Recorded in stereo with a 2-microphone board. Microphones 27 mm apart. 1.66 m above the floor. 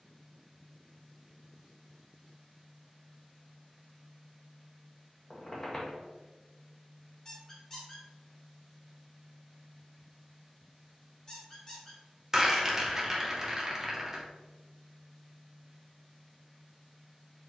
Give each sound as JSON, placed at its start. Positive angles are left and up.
{"t": 5.3, "sound": "a squeak", "side_deg": 25, "distance_m": 1.0}
{"t": 7.2, "sound": "a squeak", "side_deg": 20, "distance_m": 1.3}
{"t": 12.3, "sound": "a rattle", "side_deg": -20, "distance_m": 0.9}